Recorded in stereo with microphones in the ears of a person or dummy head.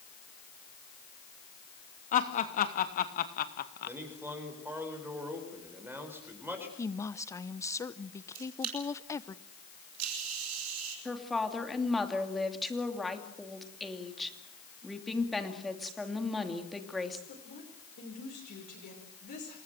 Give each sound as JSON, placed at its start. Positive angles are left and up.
{"t": 2.1, "sound": "laughter", "side_deg": 45, "distance_m": 3.0}
{"t": 3.9, "sound": "a man speaking", "side_deg": -10, "distance_m": 4.5}
{"t": 6.8, "sound": "a woman speaking", "side_deg": 15, "distance_m": 0.8}
{"t": 8.3, "sound": "a camera shutter", "side_deg": -90, "distance_m": 8.5}
{"t": 11.1, "sound": "a woman speaking", "side_deg": 0, "distance_m": 3.0}
{"t": 17.3, "sound": "a woman speaking", "side_deg": 55, "distance_m": 5.5}